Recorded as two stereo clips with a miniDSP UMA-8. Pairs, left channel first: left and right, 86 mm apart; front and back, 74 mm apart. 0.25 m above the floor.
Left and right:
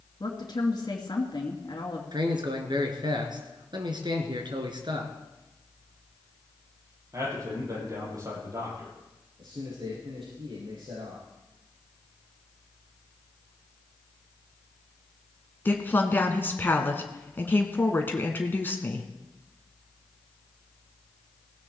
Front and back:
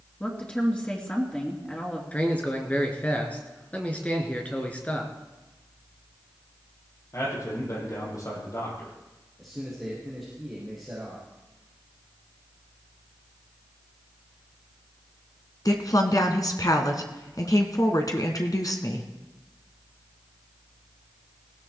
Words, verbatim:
Look determined to say something, at all of Train is going very fast. Let me stand here till we stop. Atherton bent down beside the doctor. As soon as they had finished eating, they set off. Dick flung down his palette and came forward to introduce me.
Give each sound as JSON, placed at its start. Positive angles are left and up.
{"t": 0.2, "sound": "a woman speaking", "azimuth_deg": 70, "distance_m": 2.5}
{"t": 2.1, "sound": "a man speaking", "azimuth_deg": -70, "distance_m": 3.0}
{"t": 7.1, "sound": "a man speaking", "azimuth_deg": -40, "distance_m": 8.0}
{"t": 9.4, "sound": "a man speaking", "azimuth_deg": -90, "distance_m": 7.0}
{"t": 15.7, "sound": "a woman speaking", "azimuth_deg": 25, "distance_m": 2.0}